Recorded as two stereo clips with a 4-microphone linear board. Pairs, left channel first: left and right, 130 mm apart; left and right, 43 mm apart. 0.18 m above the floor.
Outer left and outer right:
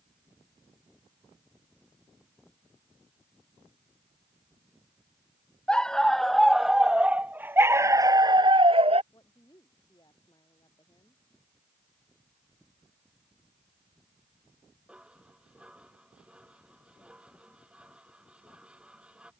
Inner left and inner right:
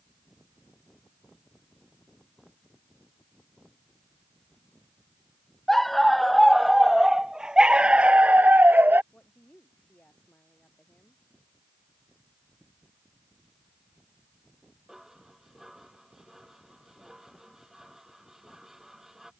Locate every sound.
5.7 s a dog barking: 5° left (ahead or behind); by 9.0 s 60° right (ahead or behind)
9.1 s a woman speaking: 35° left (ahead or behind)
14.9 s dishes clattering: 10° right (ahead or behind)